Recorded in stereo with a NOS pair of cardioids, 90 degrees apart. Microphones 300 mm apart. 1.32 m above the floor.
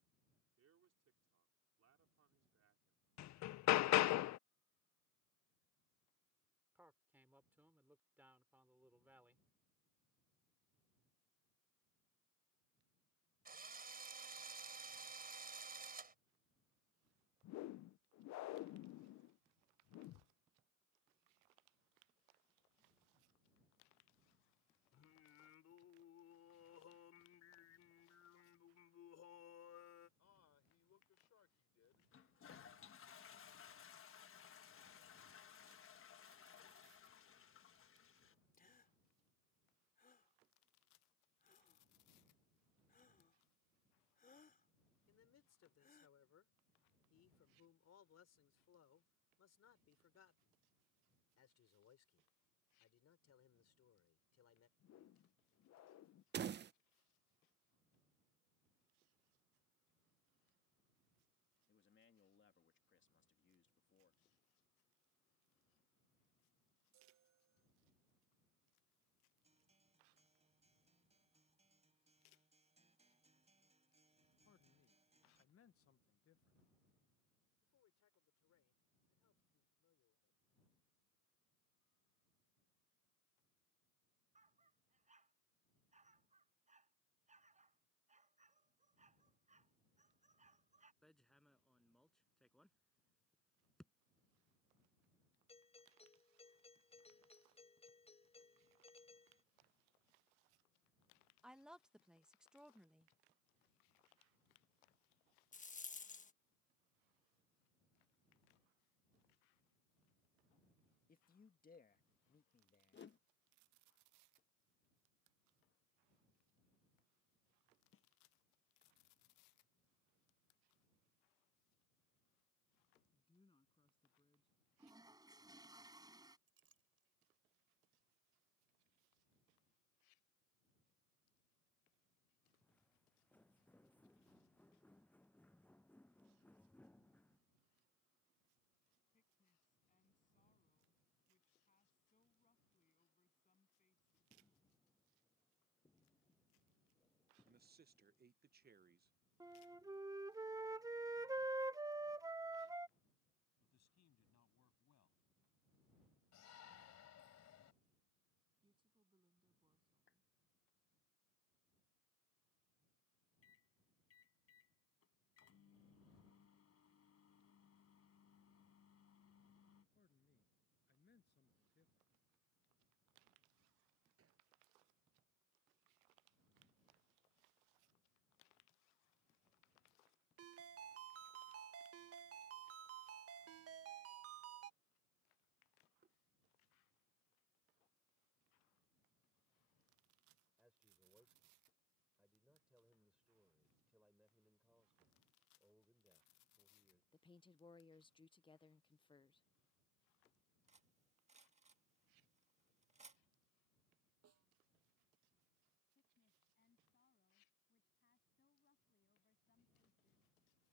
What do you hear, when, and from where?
0.6 s a man speaking: 60° right
3.2 s hammering: 70° left
6.8 s a man speaking: 5° right
13.4 s a drill: 30° right
17.4 s a whoosh: 70° left
24.9 s singing: 60° left
30.2 s a man speaking: 65° left
32.1 s a toilet flushing: 45° left
38.5 s a gasp: 30° left
45.1 s a man speaking: 60° left
51.4 s a man speaking: 60° left
54.8 s a whoosh: 65° left
56.3 s a door slam: 40° right
61.7 s a man speaking: 40° left
66.9 s a chime: 70° right
69.4 s a guitar: 20° right
74.5 s a man speaking: 55° left
77.6 s a man speaking: 70° left
84.3 s a dog barking: 25° right
91.0 s hammering: straight ahead
95.5 s a doorbell: 20° left
101.4 s a woman speaking: 5° right
105.5 s a rattle: 25° left
111.1 s a man speaking: 30° left
112.9 s a whoosh: 40° left
117.9 s a snare drum: 50° left
123.1 s a woman speaking: 15° left
124.8 s a toilet flushing: 15° right
126.5 s a clink: 50° right
132.6 s footsteps: 5° left
139.1 s a woman speaking: 25° left
144.3 s footsteps: 15° left
147.5 s a man speaking: 35° right
149.4 s a flute: 10° right
153.6 s a man speaking: 65° left
156.3 s a shout: 65° left
158.6 s a woman speaking: 15° right
160.1 s a clap: 40° left
163.4 s a microwave: 55° left
169.9 s a man speaking: 35° left
174.2 s a gunshot: 50° right
180.4 s a ringtone: 55° right
186.0 s knocking: 35° right
190.6 s a man speaking: 5° right
197.1 s a woman speaking: 15° left
200.7 s cutlery clinking: 25° right
204.2 s a snare drum: 55° right
205.9 s a woman speaking: 35° left